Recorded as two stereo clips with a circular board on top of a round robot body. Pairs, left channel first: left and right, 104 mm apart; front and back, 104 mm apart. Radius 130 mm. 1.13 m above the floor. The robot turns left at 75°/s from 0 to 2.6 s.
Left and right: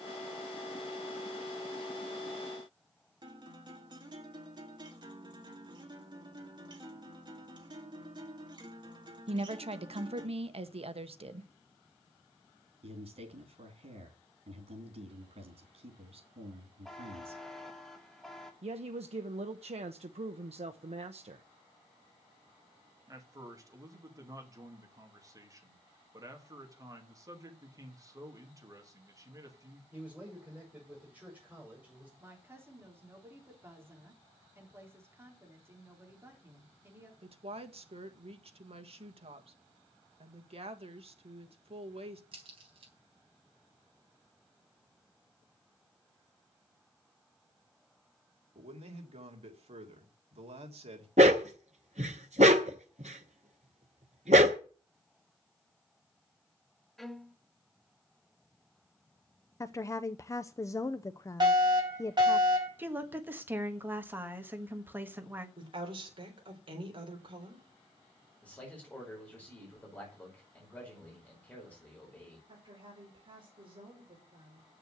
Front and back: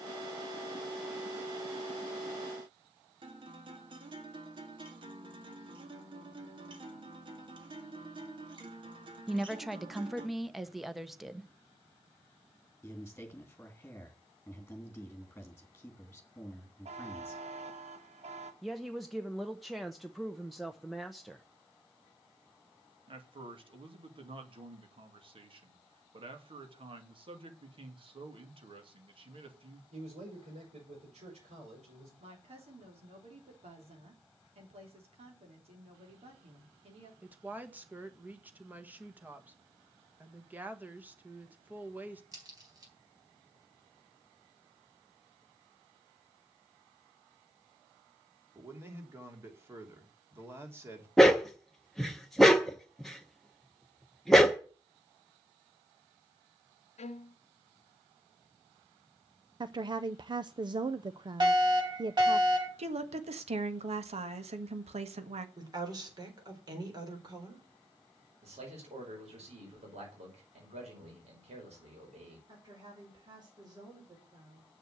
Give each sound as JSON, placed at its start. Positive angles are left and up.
{"t": 3.2, "sound": "a guitar", "azimuth_deg": -135, "distance_m": 2.0}
{"t": 9.3, "sound": "a woman speaking", "azimuth_deg": -90, "distance_m": 1.1}
{"t": 12.8, "sound": "a man speaking", "azimuth_deg": -75, "distance_m": 3.0}
{"t": 16.9, "sound": "a buzzer", "azimuth_deg": 180, "distance_m": 1.8}
{"t": 18.6, "sound": "a woman speaking", "azimuth_deg": -90, "distance_m": 0.7}
{"t": 23.1, "sound": "a man speaking", "azimuth_deg": -145, "distance_m": 2.5}
{"t": 29.9, "sound": "a man speaking", "azimuth_deg": -165, "distance_m": 6.0}
{"t": 32.2, "sound": "a woman speaking", "azimuth_deg": -155, "distance_m": 4.0}
{"t": 37.2, "sound": "a woman speaking", "azimuth_deg": -105, "distance_m": 1.7}
{"t": 42.3, "sound": "a crack", "azimuth_deg": -125, "distance_m": 4.0}
{"t": 48.5, "sound": "a man speaking", "azimuth_deg": -115, "distance_m": 2.5}
{"t": 51.2, "sound": "a dog barking", "azimuth_deg": -85, "distance_m": 0.5}
{"t": 57.0, "sound": "a violin", "azimuth_deg": 5, "distance_m": 0.7}
{"t": 59.6, "sound": "a woman speaking", "azimuth_deg": 145, "distance_m": 0.6}
{"t": 61.4, "sound": "a fire alarm", "azimuth_deg": -135, "distance_m": 5.0}
{"t": 62.8, "sound": "a woman speaking", "azimuth_deg": -160, "distance_m": 1.4}
{"t": 65.6, "sound": "a woman speaking", "azimuth_deg": -130, "distance_m": 3.5}
{"t": 68.4, "sound": "a man speaking", "azimuth_deg": 165, "distance_m": 5.5}
{"t": 72.5, "sound": "a woman speaking", "azimuth_deg": -130, "distance_m": 4.5}